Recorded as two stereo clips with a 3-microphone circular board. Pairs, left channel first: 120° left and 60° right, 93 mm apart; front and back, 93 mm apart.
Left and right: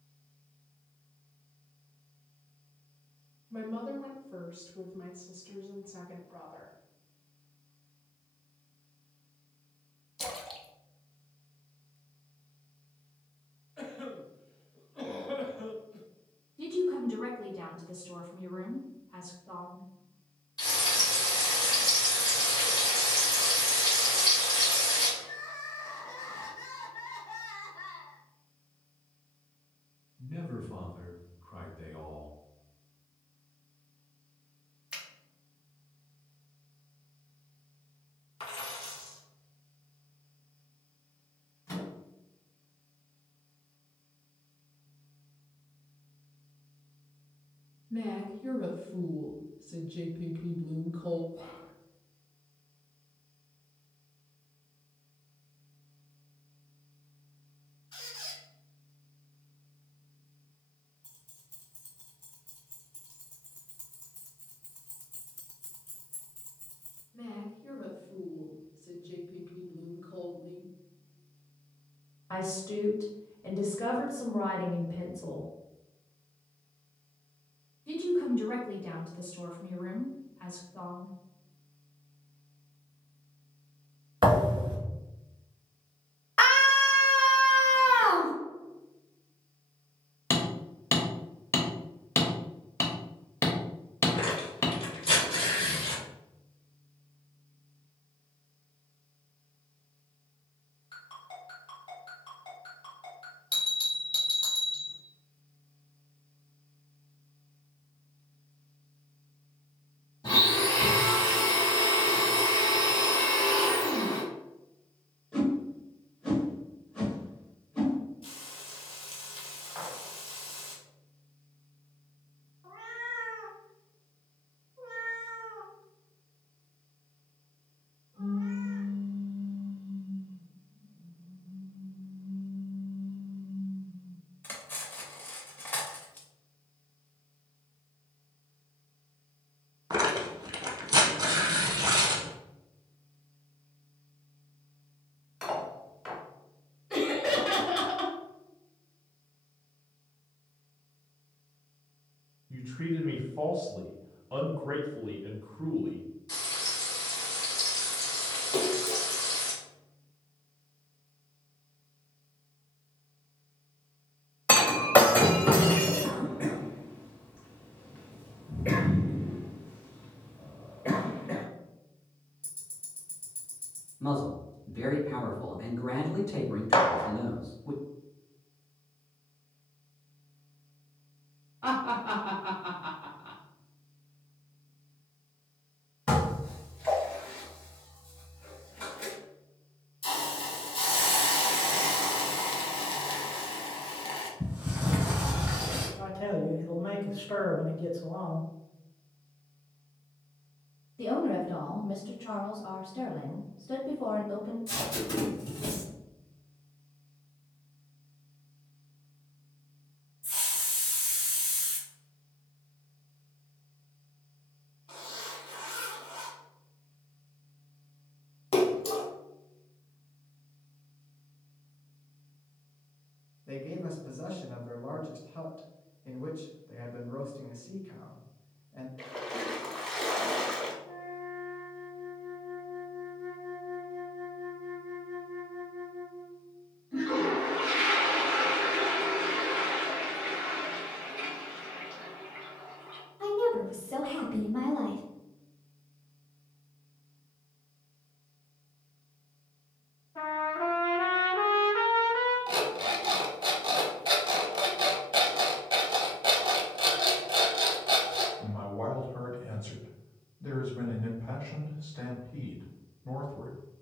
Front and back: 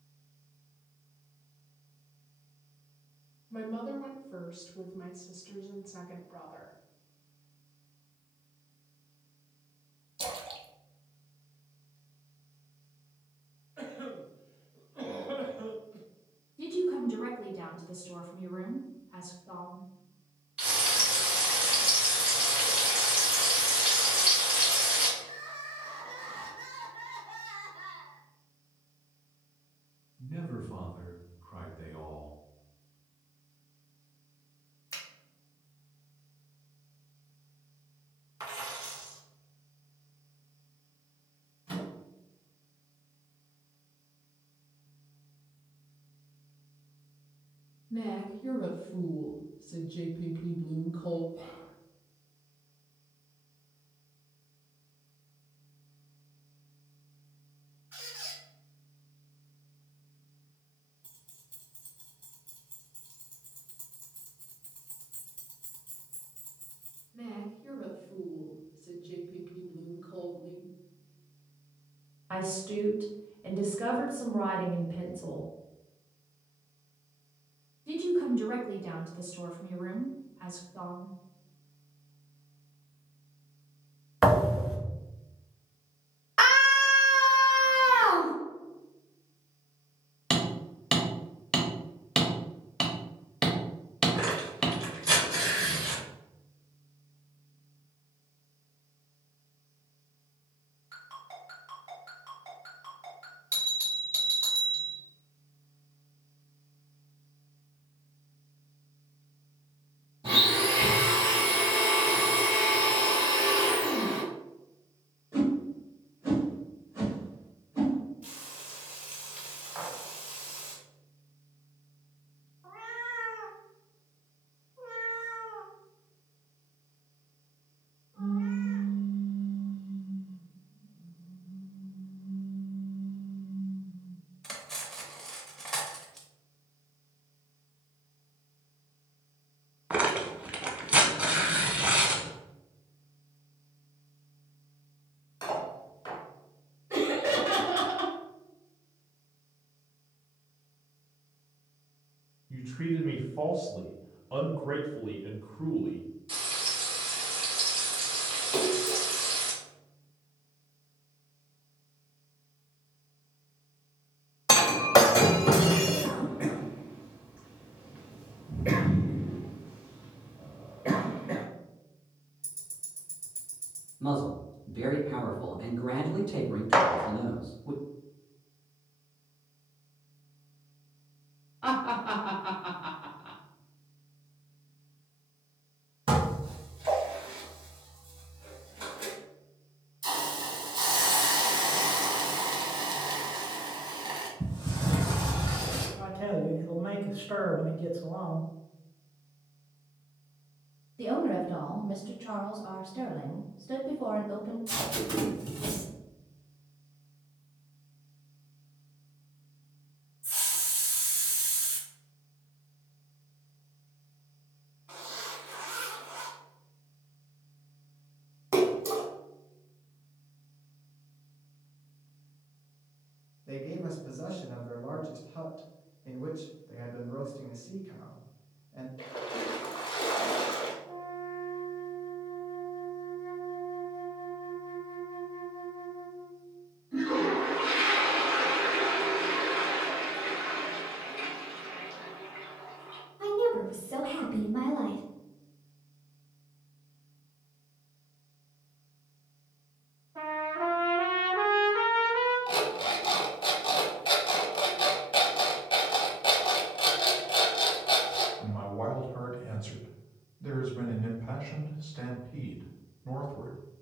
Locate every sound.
3.5 s a woman speaking: 90° right, 1.3 m
10.2 s a splash: 150° right, 0.5 m
13.8 s a cough: 145° right, 0.9 m
16.6 s a woman speaking: 150° left, 1.8 m
20.6 s frying: 105° left, 2.0 m
25.2 s crying: 175° right, 1.6 m
30.2 s a man speaking: 165° right, 1.2 m
34.9 s a finger snap: 10° left, 0.9 m
38.4 s a dropped coin: 125° left, 1.3 m
41.7 s a microwave: 175° left, 1.9 m
47.9 s a woman speaking: 10° left, 1.4 m
51.3 s whispering: 115° left, 1.7 m
57.9 s a squeak: 115° left, 1.3 m
61.0 s keys jangling: 15° left, 1.1 m
67.1 s a woman speaking: 105° left, 1.6 m
72.3 s a woman speaking: 125° left, 1.1 m
77.9 s a woman speaking: 165° left, 1.1 m
84.2 s a thud: 95° right, 0.7 m
86.4 s a scream: 70° left, 0.9 m
90.3 s hammering: 80° left, 0.5 m
94.1 s tearing paper: 130° left, 1.4 m
100.9 s a ringtone: 130° left, 1.7 m
103.5 s a bell: 120° left, 1.2 m
110.2 s a blender: 155° left, 1.6 m
115.3 s a whoosh: 170° right, 1.3 m
118.2 s frying: 100° left, 1.1 m
119.8 s a gunshot: 115° right, 1.4 m
122.6 s a cat meowing: 105° right, 1.1 m
128.1 s a pop: 115° left, 1.8 m
134.4 s cutlery clinking: 80° left, 0.6 m
139.9 s tearing paper: 105° right, 0.5 m
145.4 s cutlery clinking: 25° left, 0.9 m
146.9 s laughter: 145° right, 1.1 m
152.5 s a man speaking: 120° right, 1.5 m
156.3 s frying: 165° left, 1.4 m
158.5 s a splash: 120° left, 0.6 m
164.5 s breaking glass: 50° left, 0.9 m
166.0 s a cough: 145° left, 0.9 m
172.4 s ticking: 125° left, 1.7 m
174.0 s a man speaking: 170° left, 1.6 m
176.7 s a gunshot: 90° left, 0.5 m
181.6 s laughter: 105° right, 1.5 m
186.1 s dishes clattering: 165° right, 1.4 m
190.0 s a hiss: 140° left, 0.6 m
194.4 s a sliding door: 10° left, 1.7 m
196.0 s a man speaking: 125° left, 1.0 m
201.0 s a woman speaking: 155° left, 1.2 m
204.7 s tape being pulled: 150° left, 1.9 m
210.2 s a hiss: 145° right, 1.3 m
214.9 s a zipper: 110° left, 1.2 m
218.5 s a splash: 120° left, 0.5 m
223.5 s a man speaking: 165° left, 1.2 m
229.0 s a splash: 35° left, 0.7 m
230.8 s a flute: 25° left, 1.4 m
236.9 s a toilet flushing: 130° right, 1.8 m
243.2 s a woman speaking: 170° left, 1.6 m
250.2 s a trumpet: 150° left, 1.3 m
252.5 s an alarm clock: 30° right, 0.6 m
258.4 s a man speaking: 110° left, 1.2 m